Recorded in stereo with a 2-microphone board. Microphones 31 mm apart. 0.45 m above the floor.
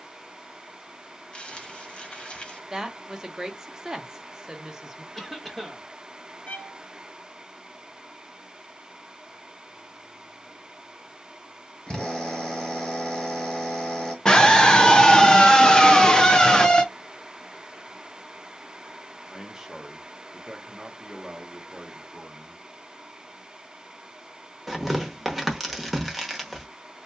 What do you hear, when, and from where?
1.3 s crumpling: 40° left (ahead or behind), 0.8 m
2.7 s a woman speaking: 20° right (ahead or behind), 0.8 m
5.2 s a cough: 5° left (ahead or behind), 1.1 m
6.5 s a violin: 70° left (ahead or behind), 0.7 m
11.9 s a drill: 25° left (ahead or behind), 1.9 m
14.2 s a scream: 30° left (ahead or behind), 0.8 m
19.3 s a man speaking: 15° right (ahead or behind), 0.9 m
24.7 s tearing paper: centre (ahead or behind), 0.9 m